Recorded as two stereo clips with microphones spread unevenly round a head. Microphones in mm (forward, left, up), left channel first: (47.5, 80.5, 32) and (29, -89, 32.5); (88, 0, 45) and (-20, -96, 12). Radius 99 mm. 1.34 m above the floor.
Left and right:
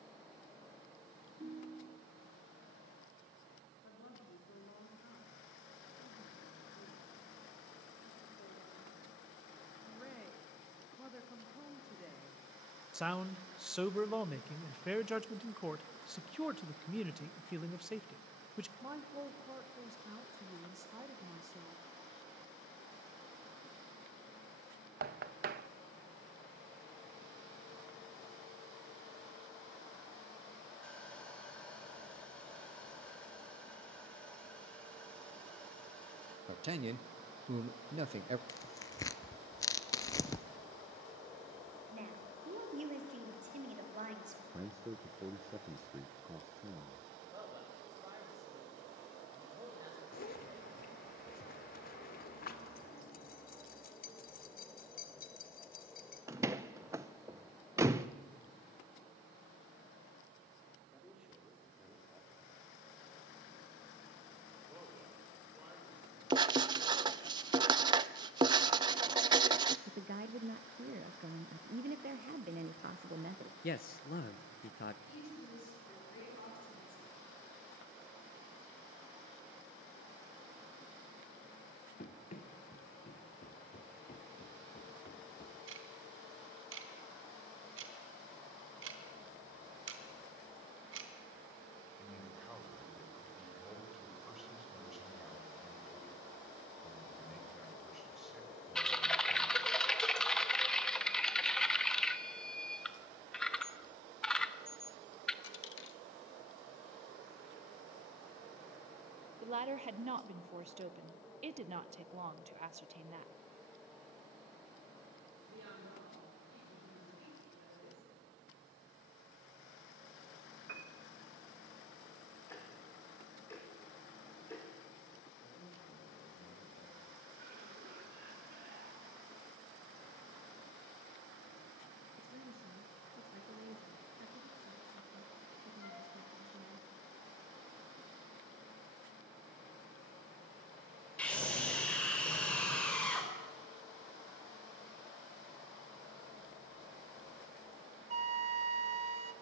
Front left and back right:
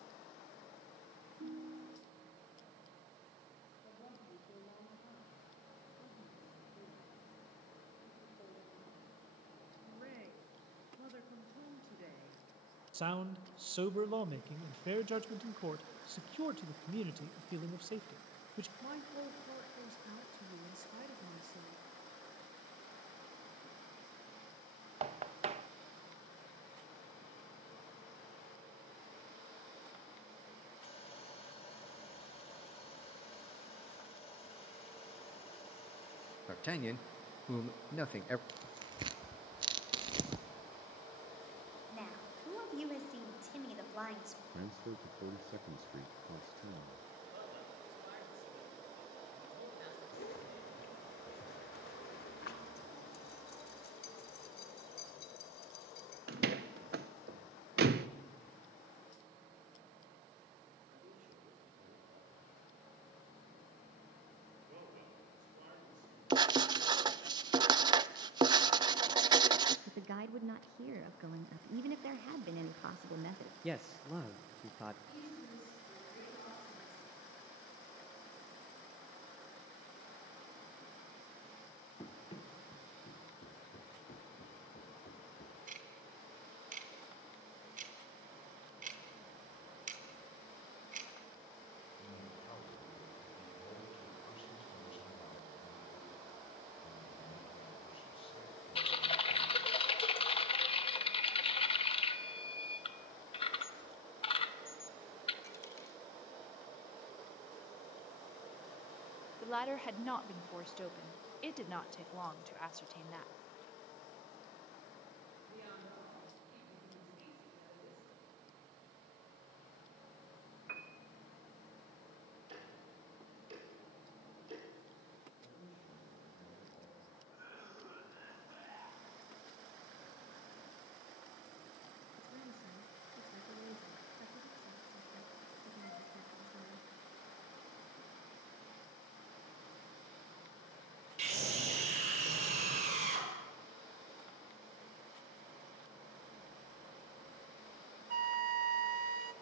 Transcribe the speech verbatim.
Sound, sober lawmaking and fair judgment in court secure to the community a feeling of safety, which my whole heart goes out to you in spite of myself. D'Artagnan, whom nothing ever... Now, who of you has seen Timmy the Flying Squirrel? Transferred to forty-second Street, past ten. Well then, it's time to see what Bonzo has to say today. Have your sugar, and coffee. Well, well, Squire received... But the guide would not hear of going up, even if there had been any possible method. Yes, love, he thought. Into this with great obstinacy. In the household, we hold to a person's nursing health and order. When we find that person sick, we The ladder had not been forced open. It did not take long to ascertain that. Beyond all, keep the human species at a distance. Every stranger is never fair. It's funny, sir. It's like a razor. I could accept something if I was kept this way.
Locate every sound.
1.4 s a ringtone: 160° right, 1.8 m
3.8 s a woman speaking: 105° left, 3 m
9.9 s a woman speaking: 175° left, 2.5 m
12.9 s a man speaking: 175° left, 0.8 m
18.8 s a woman speaking: 170° right, 1.4 m
25.0 s knocking: 90° right, 0.7 m
30.8 s sawing: straight ahead, 3 m
36.5 s a man speaking: 45° right, 0.9 m
38.5 s tearing paper: 160° left, 0.5 m
41.9 s a woman speaking: 50° right, 4 m
44.5 s a man speaking: 170° right, 0.7 m
47.3 s a man speaking: 170° right, 5.5 m
50.1 s a zipper: 50° left, 2.5 m
56.3 s a door slam: 170° right, 0.6 m
60.9 s a man speaking: straight behind, 4 m
64.7 s a man speaking: 175° right, 6.5 m
66.3 s writing: 85° right, 0.6 m
69.9 s a woman speaking: 145° right, 0.6 m
73.6 s a man speaking: 130° left, 0.6 m
75.0 s a woman speaking: 90° left, 10 m
82.0 s running footsteps: 70° left, 1.6 m; by 85.6 s 35° left, 3 m
85.7 s ticking: 105° right, 3 m
92.0 s a man speaking: 10° right, 5.5 m
98.8 s typing on a keyboard: straight ahead, 1.6 m
105.4 s a dropped coin: 110° left, 1.4 m
109.4 s a woman speaking: 45° right, 1.1 m
115.5 s a woman speaking: 110° right, 7 m
120.7 s a piano: 135° right, 1.7 m
122.5 s ticking: 160° left, 6 m
125.4 s a man speaking: 100° left, 8 m
127.3 s a cough: 65° right, 5.5 m
132.2 s a woman speaking: 130° right, 2.5 m
135.8 s a flute: 80° left, 4 m
141.2 s a scream: 170° left, 5 m
148.1 s a flute: 150° right, 0.9 m